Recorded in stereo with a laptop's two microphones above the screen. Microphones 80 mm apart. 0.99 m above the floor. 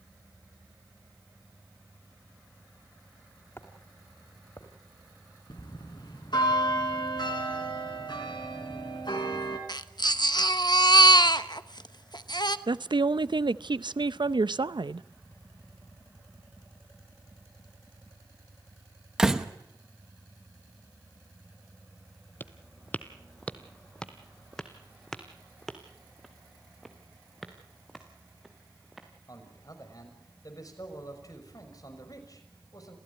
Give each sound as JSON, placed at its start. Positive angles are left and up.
{"t": 3.6, "sound": "footsteps", "side_deg": 30, "distance_m": 3.0}
{"t": 5.5, "sound": "a bell", "side_deg": 75, "distance_m": 3.0}
{"t": 9.7, "sound": "a baby crying", "side_deg": 65, "distance_m": 0.9}
{"t": 12.7, "sound": "a woman speaking", "side_deg": -75, "distance_m": 0.6}
{"t": 19.2, "sound": "a door slam", "side_deg": -5, "distance_m": 0.9}
{"t": 22.4, "sound": "footsteps", "side_deg": 25, "distance_m": 1.2}
{"t": 29.3, "sound": "a man speaking", "side_deg": 50, "distance_m": 6.0}